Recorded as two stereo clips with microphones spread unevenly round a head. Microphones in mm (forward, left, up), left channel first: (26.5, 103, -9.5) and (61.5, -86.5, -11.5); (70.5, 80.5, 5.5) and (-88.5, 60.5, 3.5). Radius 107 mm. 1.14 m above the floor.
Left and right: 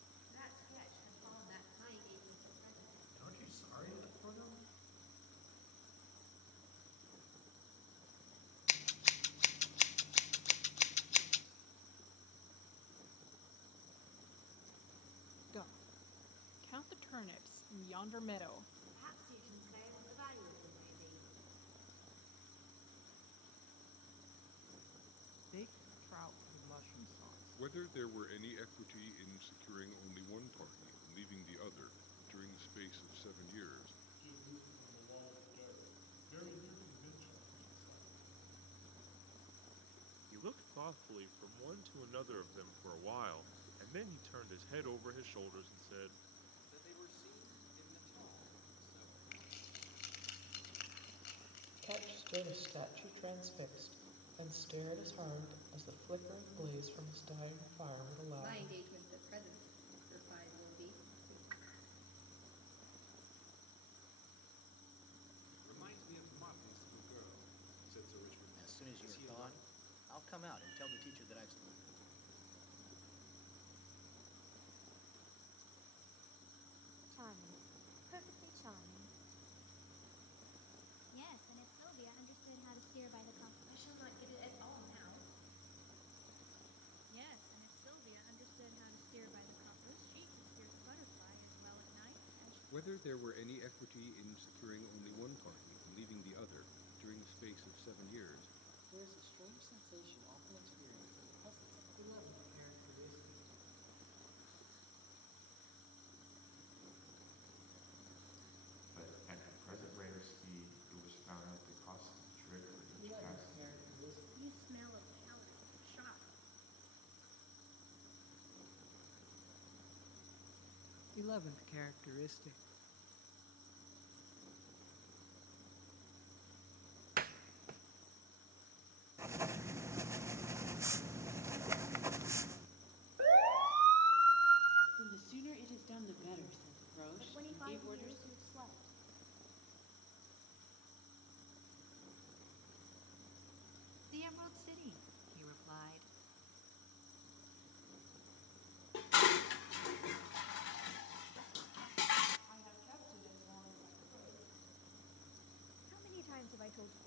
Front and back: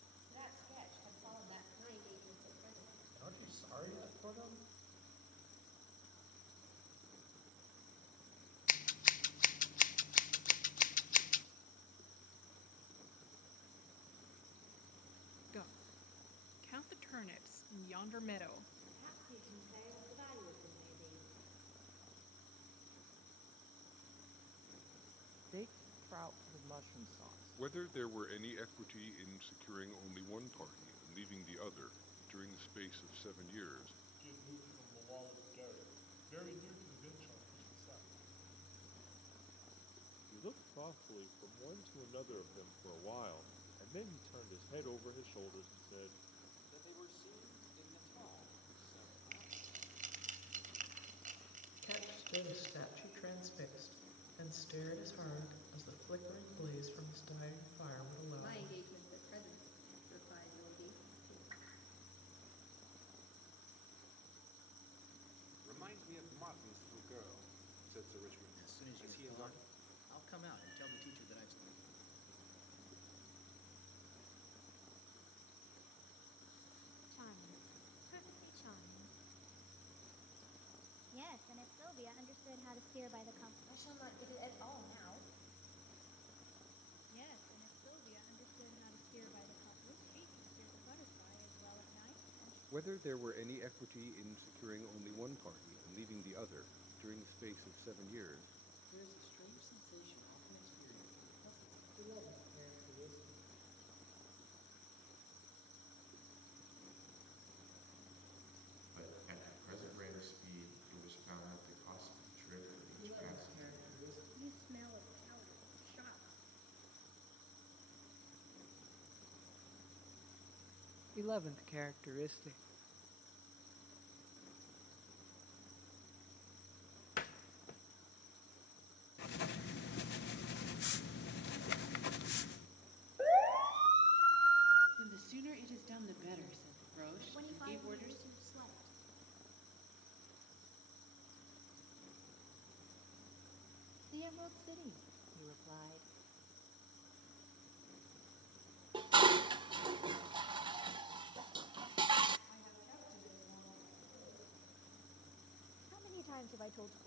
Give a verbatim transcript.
That sketch had fallen back ninety into prison. Aren't you sorry for them? Go. Count the turnips in yonder meadow. Perhaps you can say what the value of them may be. Baked trout with mushroom sauce. Whether there were any equity in securing only one party and leaving the other during the space of seven years. Give root from the wall of the garret, very near to the bench on each side. He looked thoughtfully from one to another of them for a while, and then he turned his head over his shoulders and said, That they were seen in Natal several months ago. Ketch stood a statue transfixed, and stared as hard as the flickering blaze from his dying fire would allow. My engagements at present, replied Willoughby. Reminds me of Martin's little girl, said Sir Richmond. As soon as you're gone, I'll come out and tell the teacher that I've... Charming. Perfectly charming. Yes, and if Sylvia understood how to steer by the compass... I shall not get it at all now. Yes, and if Sylvia understood how to steer by the compass, she can steer the butterfly as well at night. Whether there were any equity in securing only one party and leaving the other during the space of seven years. There is a strange sensation often experienced with cousins of eleven characteristics. But at the present rate of speed, it was found to possibly trip for each passage. You smell of powder, shot. Eleventh characteristic. Then the sooner it is done, the better, said the Croche, and gave orders to slept. The Emerald City, he replied. I have kept it as long as I could. How many times have I told you?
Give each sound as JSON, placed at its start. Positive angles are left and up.
{"t": 0.3, "sound": "a woman speaking", "azimuth_deg": 135, "distance_m": 8.0}
{"t": 1.8, "sound": "a woman speaking", "azimuth_deg": -110, "distance_m": 4.0}
{"t": 3.1, "sound": "a man speaking", "azimuth_deg": 125, "distance_m": 5.5}
{"t": 8.7, "sound": "scissors", "azimuth_deg": 45, "distance_m": 0.6}
{"t": 15.5, "sound": "a woman speaking", "azimuth_deg": 35, "distance_m": 0.8}
{"t": 18.9, "sound": "a woman speaking", "azimuth_deg": -110, "distance_m": 4.0}
{"t": 25.5, "sound": "a woman speaking", "azimuth_deg": 115, "distance_m": 0.7}
{"t": 27.6, "sound": "a man speaking", "azimuth_deg": 90, "distance_m": 0.6}
{"t": 34.2, "sound": "a man speaking", "azimuth_deg": 90, "distance_m": 6.0}
{"t": 40.3, "sound": "a man speaking", "azimuth_deg": -60, "distance_m": 0.5}
{"t": 46.7, "sound": "a man speaking", "azimuth_deg": 65, "distance_m": 3.5}
{"t": 49.3, "sound": "keys jangling", "azimuth_deg": 150, "distance_m": 3.5}
{"t": 51.8, "sound": "a woman speaking", "azimuth_deg": -20, "distance_m": 4.5}
{"t": 58.4, "sound": "a woman speaking", "azimuth_deg": -40, "distance_m": 3.0}
{"t": 61.5, "sound": "a whoosh", "azimuth_deg": -100, "distance_m": 8.5}
{"t": 65.6, "sound": "a man speaking", "azimuth_deg": 110, "distance_m": 3.5}
{"t": 68.6, "sound": "a man speaking", "azimuth_deg": 15, "distance_m": 1.9}
{"t": 70.5, "sound": "a cat meowing", "azimuth_deg": -90, "distance_m": 7.5}
{"t": 77.1, "sound": "a woman speaking", "azimuth_deg": -5, "distance_m": 1.7}
{"t": 81.1, "sound": "a woman speaking", "azimuth_deg": 110, "distance_m": 1.6}
{"t": 83.7, "sound": "a woman speaking", "azimuth_deg": 75, "distance_m": 7.0}
{"t": 87.1, "sound": "a woman speaking", "azimuth_deg": -50, "distance_m": 1.6}
{"t": 92.7, "sound": "a man speaking", "azimuth_deg": 115, "distance_m": 0.7}
{"t": 98.9, "sound": "a man speaking", "azimuth_deg": -15, "distance_m": 2.5}
{"t": 102.0, "sound": "a man speaking", "azimuth_deg": -105, "distance_m": 5.0}
{"t": 109.0, "sound": "a man speaking", "azimuth_deg": -175, "distance_m": 8.0}
{"t": 113.0, "sound": "a man speaking", "azimuth_deg": -150, "distance_m": 5.5}
{"t": 114.3, "sound": "a woman speaking", "azimuth_deg": -120, "distance_m": 2.5}
{"t": 121.2, "sound": "a man speaking", "azimuth_deg": 105, "distance_m": 0.7}
{"t": 127.2, "sound": "a door slam", "azimuth_deg": -40, "distance_m": 0.5}
{"t": 129.2, "sound": "writing", "azimuth_deg": -5, "distance_m": 0.7}
{"t": 133.2, "sound": "a siren", "azimuth_deg": -85, "distance_m": 2.5}
{"t": 135.0, "sound": "a woman speaking", "azimuth_deg": 165, "distance_m": 3.0}
{"t": 137.2, "sound": "a woman speaking", "azimuth_deg": -165, "distance_m": 2.0}
{"t": 144.1, "sound": "a woman speaking", "azimuth_deg": -100, "distance_m": 1.3}
{"t": 148.9, "sound": "dishes clattering", "azimuth_deg": 125, "distance_m": 0.5}
{"t": 152.5, "sound": "a woman speaking", "azimuth_deg": 35, "distance_m": 8.5}
{"t": 155.9, "sound": "a woman speaking", "azimuth_deg": 75, "distance_m": 0.7}